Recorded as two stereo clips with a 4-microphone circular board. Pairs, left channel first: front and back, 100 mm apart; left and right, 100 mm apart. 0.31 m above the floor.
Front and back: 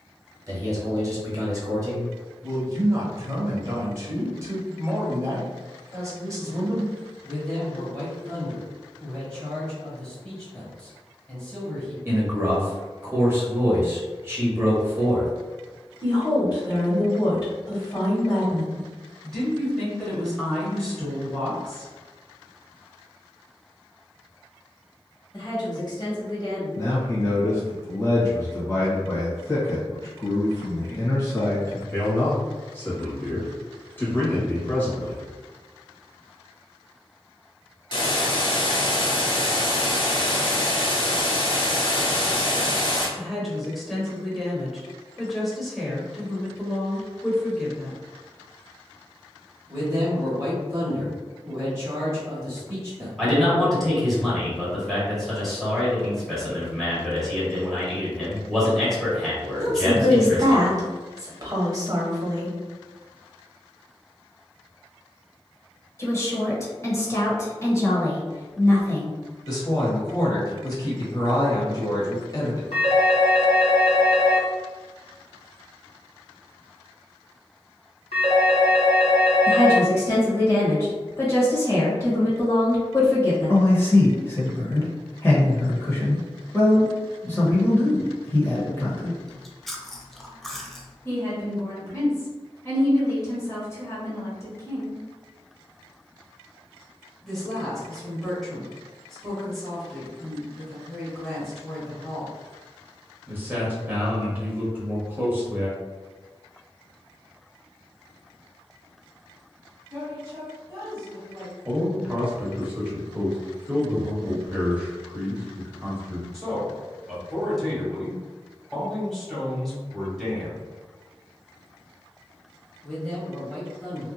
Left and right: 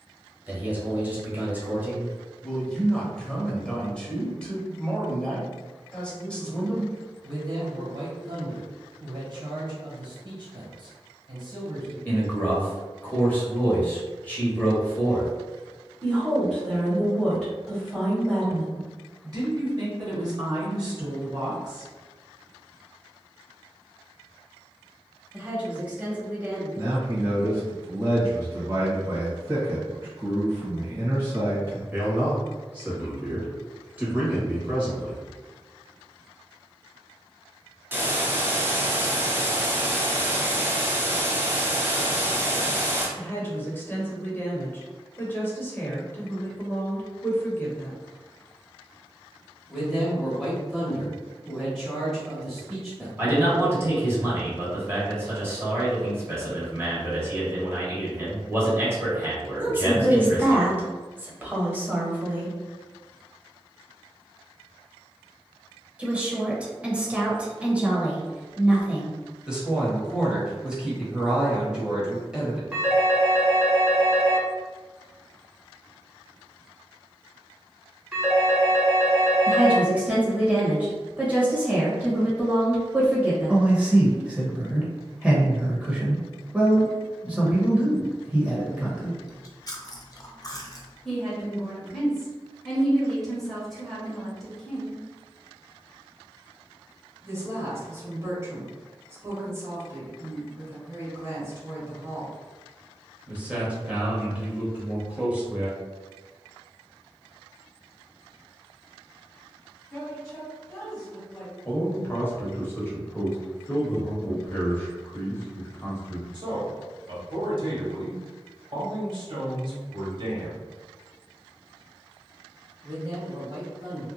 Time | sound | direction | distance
0.5 | a man speaking | 150° right | 1.3 m
2.4 | a man speaking | 160° left | 1.0 m
7.2 | a man speaking | 80° right | 2.0 m
12.1 | a man speaking | 145° left | 1.2 m
16.0 | a woman speaking | 5° left | 1.5 m
19.2 | a woman speaking | 80° right | 1.2 m
25.3 | a woman speaking | 20° right | 1.8 m
26.8 | a man speaking | 40° right | 1.1 m
31.9 | a man speaking | 40° right | 1.6 m
37.9 | a hiss | 25° right | 0.9 m
43.2 | a woman speaking | 90° left | 0.9 m
49.7 | a man speaking | 175° left | 1.1 m
53.2 | a man speaking | 85° right | 1.4 m
59.6 | a woman speaking | 150° right | 1.2 m
66.0 | a woman speaking | 25° right | 0.9 m
69.5 | a woman speaking | 15° right | 1.3 m
72.7 | a phone ringing | 15° right | 1.8 m
79.5 | a woman speaking | 25° right | 1.1 m
83.5 | a man speaking | 30° right | 0.9 m
89.3 | chewing | 85° left | 0.5 m
91.0 | a woman speaking | 5° left | 1.6 m
97.2 | a woman speaking | 85° right | 1.5 m
103.3 | a man speaking | 140° right | 1.2 m
109.9 | a woman speaking | 145° left | 1.6 m
111.7 | a man speaking | 125° left | 1.0 m
116.3 | a man speaking | 90° right | 1.8 m
122.8 | a man speaking | 85° right | 1.3 m